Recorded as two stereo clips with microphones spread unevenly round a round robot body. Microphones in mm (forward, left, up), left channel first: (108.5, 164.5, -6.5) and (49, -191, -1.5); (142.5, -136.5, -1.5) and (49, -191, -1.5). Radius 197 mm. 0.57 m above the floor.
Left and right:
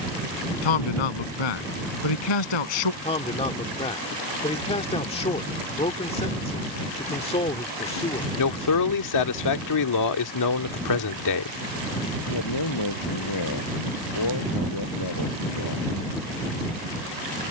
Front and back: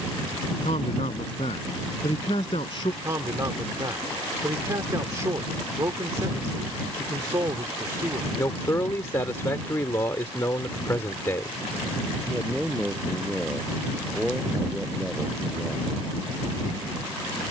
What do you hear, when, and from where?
0.6 s a man speaking: 105° left
3.0 s a man speaking: 150° left
8.4 s a man speaking: 100° left
12.3 s a man speaking: 120° left